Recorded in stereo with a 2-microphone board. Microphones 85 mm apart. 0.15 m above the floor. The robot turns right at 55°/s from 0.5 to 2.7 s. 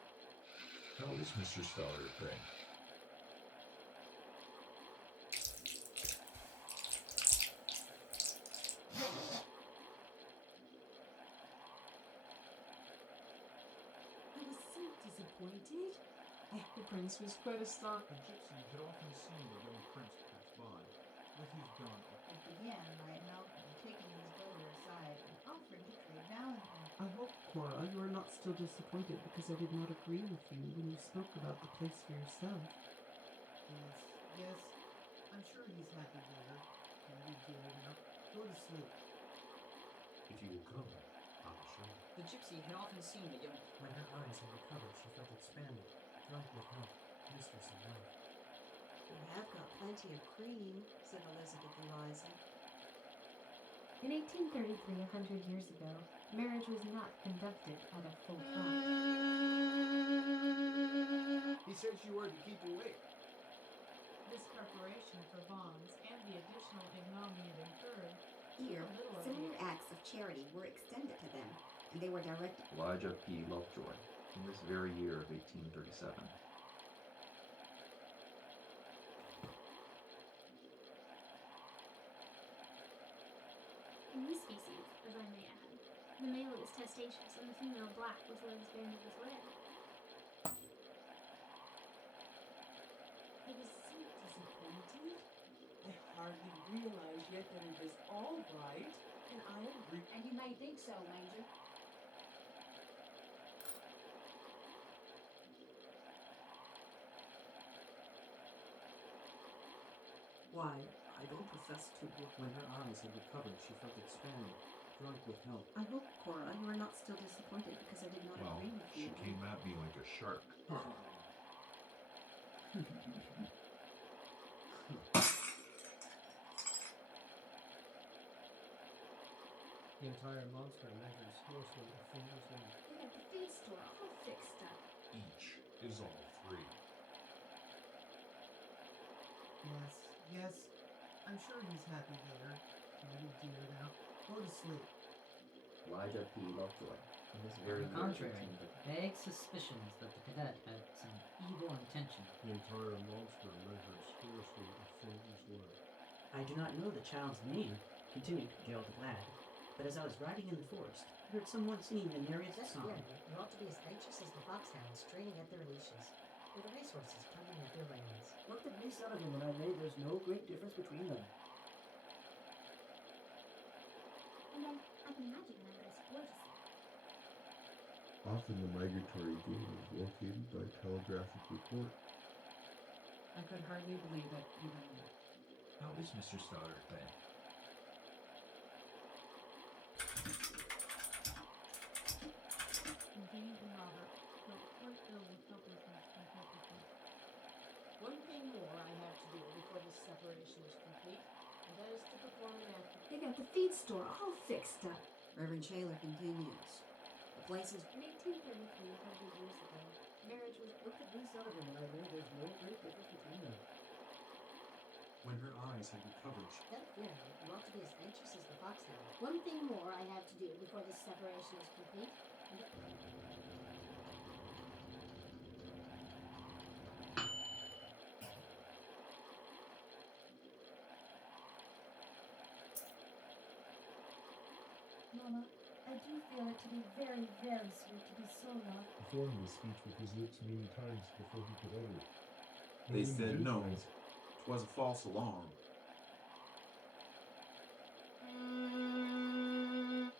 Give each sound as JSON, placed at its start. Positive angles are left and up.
{"t": 1.0, "sound": "a man speaking", "azimuth_deg": 40, "distance_m": 2.0}
{"t": 5.3, "sound": "chewing", "side_deg": -30, "distance_m": 0.9}
{"t": 8.9, "sound": "a zipper", "side_deg": 35, "distance_m": 2.5}
{"t": 14.3, "sound": "a woman speaking", "side_deg": 0, "distance_m": 1.2}
{"t": 16.8, "sound": "a woman speaking", "side_deg": 10, "distance_m": 1.0}
{"t": 18.1, "sound": "a man speaking", "side_deg": -25, "distance_m": 1.6}
{"t": 22.3, "sound": "a woman speaking", "side_deg": 20, "distance_m": 1.7}
{"t": 27.0, "sound": "a woman speaking", "side_deg": -20, "distance_m": 1.6}
{"t": 33.7, "sound": "a man speaking", "side_deg": -25, "distance_m": 1.3}
{"t": 40.3, "sound": "a man speaking", "side_deg": 5, "distance_m": 1.2}
{"t": 42.2, "sound": "a man speaking", "side_deg": -5, "distance_m": 1.3}
{"t": 43.8, "sound": "a man speaking", "side_deg": 30, "distance_m": 2.5}
{"t": 49.1, "sound": "a woman speaking", "side_deg": 35, "distance_m": 1.7}
{"t": 54.0, "sound": "a woman speaking", "side_deg": 20, "distance_m": 1.0}
{"t": 58.4, "sound": "a violin", "side_deg": 50, "distance_m": 0.6}
{"t": 61.7, "sound": "a man speaking", "side_deg": -15, "distance_m": 1.2}
{"t": 64.3, "sound": "a woman speaking", "side_deg": -25, "distance_m": 1.2}
{"t": 68.6, "sound": "a woman speaking", "side_deg": 0, "distance_m": 1.4}
{"t": 72.7, "sound": "a man speaking", "side_deg": 15, "distance_m": 1.1}
{"t": 79.2, "sound": "a crack", "side_deg": -15, "distance_m": 1.5}
{"t": 84.1, "sound": "a woman speaking", "side_deg": -5, "distance_m": 1.2}
{"t": 90.5, "sound": "a dropped coin", "side_deg": 25, "distance_m": 0.7}
{"t": 93.5, "sound": "a woman speaking", "side_deg": 35, "distance_m": 2.0}
{"t": 100.1, "sound": "a woman speaking", "side_deg": 30, "distance_m": 2.0}
{"t": 103.6, "sound": "a dropped coin", "side_deg": 10, "distance_m": 0.5}
{"t": 110.5, "sound": "a woman speaking", "side_deg": 35, "distance_m": 1.6}
{"t": 112.4, "sound": "a man speaking", "side_deg": 25, "distance_m": 1.1}
{"t": 115.8, "sound": "a woman speaking", "side_deg": 30, "distance_m": 1.6}
{"t": 118.4, "sound": "a man speaking", "side_deg": -5, "distance_m": 1.0}
{"t": 120.7, "sound": "laughter", "side_deg": 50, "distance_m": 1.8}
{"t": 125.1, "sound": "breaking glass", "side_deg": 25, "distance_m": 0.9}
{"t": 130.0, "sound": "a man speaking", "side_deg": -30, "distance_m": 1.2}
{"t": 132.9, "sound": "a woman speaking", "side_deg": 30, "distance_m": 2.0}
{"t": 135.1, "sound": "a man speaking", "side_deg": -10, "distance_m": 1.5}
{"t": 139.6, "sound": "a man speaking", "side_deg": -25, "distance_m": 1.3}
{"t": 145.8, "sound": "a man speaking", "side_deg": 40, "distance_m": 1.3}
{"t": 147.7, "sound": "a man speaking", "side_deg": 15, "distance_m": 1.2}
{"t": 152.4, "sound": "a man speaking", "side_deg": -25, "distance_m": 1.4}
{"t": 156.3, "sound": "a man speaking", "side_deg": -15, "distance_m": 1.3}
{"t": 162.6, "sound": "a man speaking", "side_deg": 35, "distance_m": 1.8}
{"t": 168.5, "sound": "a man speaking", "side_deg": 0, "distance_m": 1.2}
{"t": 174.5, "sound": "a woman speaking", "side_deg": -20, "distance_m": 1.9}
{"t": 178.2, "sound": "a man speaking", "side_deg": 35, "distance_m": 2.5}
{"t": 183.3, "sound": "a woman speaking", "side_deg": 10, "distance_m": 1.4}
{"t": 185.8, "sound": "a man speaking", "side_deg": -20, "distance_m": 1.2}
{"t": 189.9, "sound": "typing on a keyboard", "side_deg": 10, "distance_m": 1.8}
{"t": 193.1, "sound": "a woman speaking", "side_deg": 5, "distance_m": 2.0}
{"t": 198.0, "sound": "a woman speaking", "side_deg": -15, "distance_m": 1.3}
{"t": 203.1, "sound": "a woman speaking", "side_deg": 25, "distance_m": 1.4}
{"t": 205.4, "sound": "a woman speaking", "side_deg": 0, "distance_m": 1.3}
{"t": 207.9, "sound": "a woman speaking", "side_deg": 0, "distance_m": 1.2}
{"t": 210.8, "sound": "a man speaking", "side_deg": 30, "distance_m": 2.5}
{"t": 215.2, "sound": "a man speaking", "side_deg": 5, "distance_m": 1.8}
{"t": 216.7, "sound": "a man speaking", "side_deg": 5, "distance_m": 1.5}
{"t": 219.2, "sound": "a woman speaking", "side_deg": 20, "distance_m": 1.4}
{"t": 222.7, "sound": "a microwave", "side_deg": 5, "distance_m": 1.2}
{"t": 228.2, "sound": "a clunk", "side_deg": 20, "distance_m": 1.8}
{"t": 232.8, "sound": "a dropped coin", "side_deg": -30, "distance_m": 0.7}
{"t": 235.1, "sound": "a woman speaking", "side_deg": 35, "distance_m": 2.0}
{"t": 239.0, "sound": "a man speaking", "side_deg": 10, "distance_m": 1.9}
{"t": 242.9, "sound": "a man speaking", "side_deg": 25, "distance_m": 1.9}
{"t": 248.2, "sound": "a violin", "side_deg": 50, "distance_m": 1.1}